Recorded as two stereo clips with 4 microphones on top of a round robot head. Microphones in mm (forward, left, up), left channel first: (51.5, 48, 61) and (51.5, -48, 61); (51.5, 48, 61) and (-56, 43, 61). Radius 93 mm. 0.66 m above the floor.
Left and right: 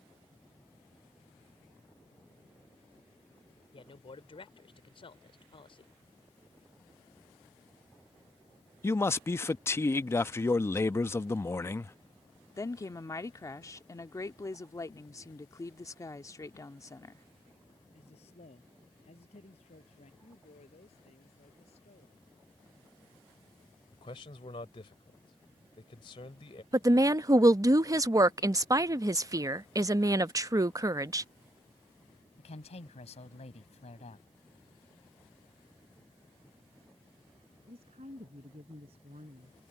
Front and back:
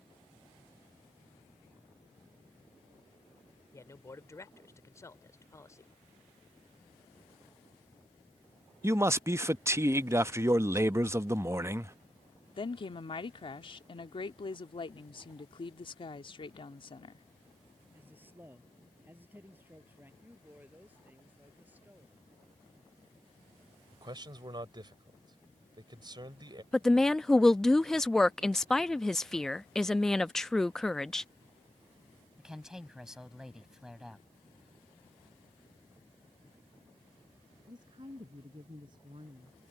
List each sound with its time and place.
3.7 s a man speaking: 65° left
8.8 s a man speaking: 130° left
12.6 s a woman speaking: 35° left
17.9 s a man speaking: 110° left
20.2 s a woman speaking: 110° left
23.9 s a man speaking: 135° left
26.7 s a woman speaking: 80° right
32.4 s a woman speaking: 95° left
37.7 s a woman speaking: 120° right